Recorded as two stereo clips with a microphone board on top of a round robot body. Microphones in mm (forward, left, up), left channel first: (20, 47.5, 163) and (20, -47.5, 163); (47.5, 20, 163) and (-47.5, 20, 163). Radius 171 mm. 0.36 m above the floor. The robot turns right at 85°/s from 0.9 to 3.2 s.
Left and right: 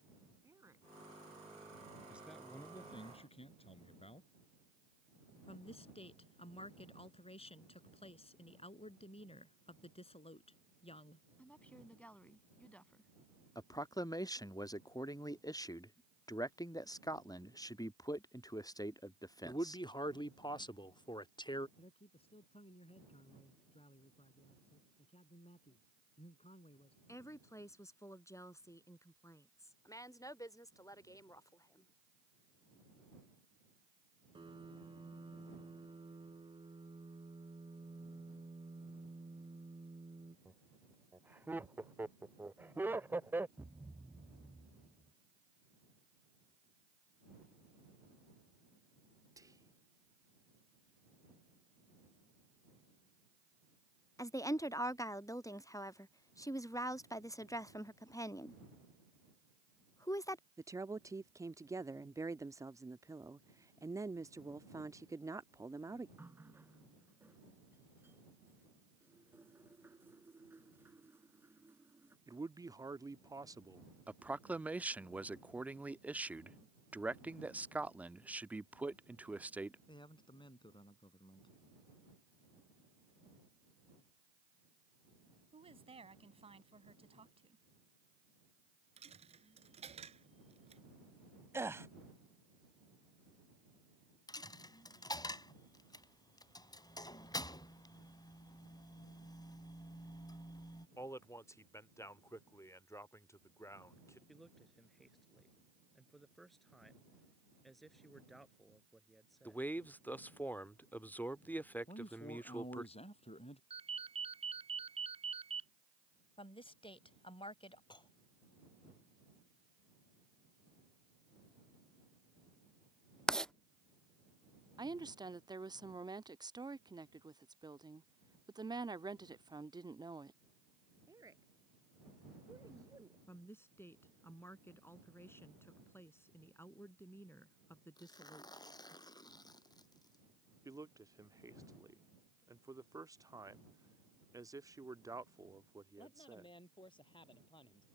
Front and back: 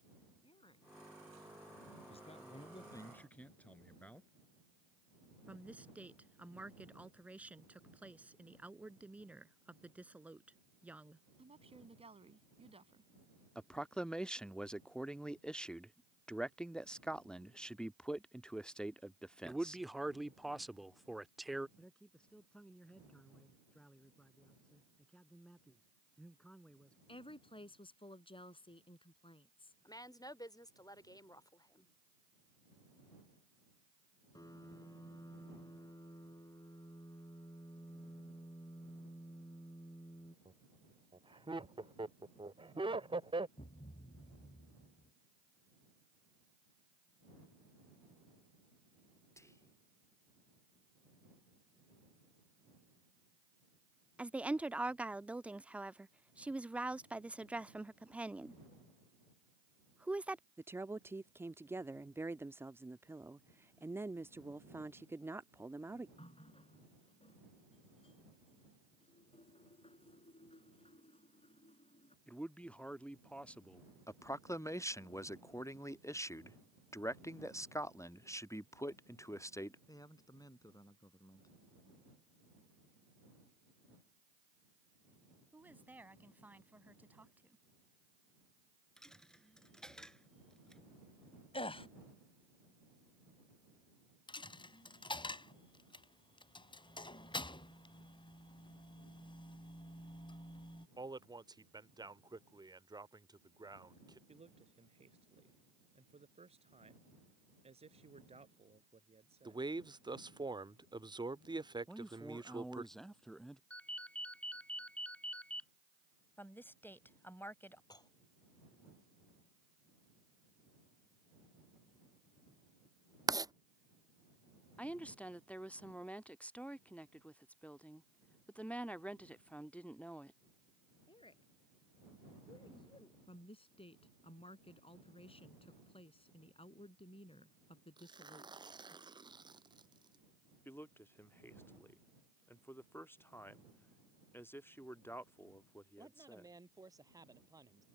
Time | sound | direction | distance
0.4 | a woman speaking | 30° right | ?
2.1 | a man speaking | 20° right | ?
5.5 | a woman speaking | 105° left | ?
11.4 | a woman speaking | 165° left | ?
13.6 | a man speaking | 80° left | ?
19.4 | a man speaking | 90° left | ?
21.8 | a man speaking | 80° left | ?
27.1 | a woman speaking | 30° left | ?
29.9 | a woman speaking | 45° left | ?
34.4 | a piano | 55° right | ?
40.5 | laughter | 160° right | ?
43.6 | a thud | 20° right | ?
49.4 | whispering | 50° right | ?
54.2 | a woman speaking | 110° left | ?
60.6 | a woman speaking | 125° right | ?
66.2 | a running tap | 20° right | ?
72.3 | a man speaking | 70° right | ?
74.1 | a man speaking | 25° right | ?
79.9 | a man speaking | 55° left | ?
85.5 | a woman speaking | 105° right | ?
89.0 | a dropped coin | 85° right | ?
91.5 | a gasp | 25° right | ?
94.3 | a dropped coin | 40° left | ?
101.0 | a man speaking | 145° left | ?
104.3 | a man speaking | straight behind | ?
109.5 | a man speaking | 160° left | ?
111.9 | a man speaking | 85° left | ?
113.7 | a ringtone | 75° right | ?
116.4 | a woman speaking | 70° left | ?
117.9 | dishes clattering | 50° left | ?
123.3 | writing | 170° left | ?
124.8 | a woman speaking | 70° right | ?
131.1 | a woman speaking | 35° right | ?
133.3 | a woman speaking | 25° left | ?
138.0 | tearing paper | 140° left | ?
140.7 | a man speaking | 55° right | ?
146.0 | a man speaking | 130° left | ?